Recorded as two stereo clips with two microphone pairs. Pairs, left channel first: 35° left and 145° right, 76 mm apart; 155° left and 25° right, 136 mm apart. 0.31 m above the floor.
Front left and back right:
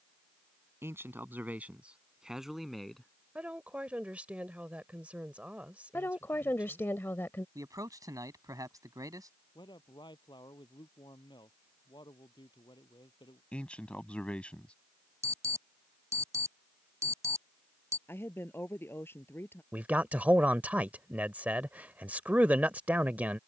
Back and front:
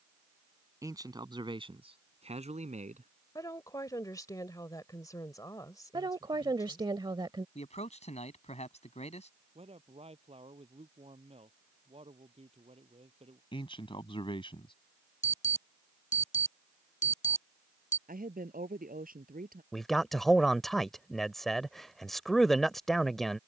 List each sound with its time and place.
0.8 s a man speaking: 90° right; by 3.1 s 50° right
3.4 s a woman speaking: 165° left
5.9 s a woman speaking: 5° left
7.5 s a man speaking: straight behind
9.6 s a man speaking: 20° left
13.5 s a man speaking: 105° left
15.2 s an alarm: 170° left
18.1 s a woman speaking: 25° right
19.7 s a man speaking: 120° right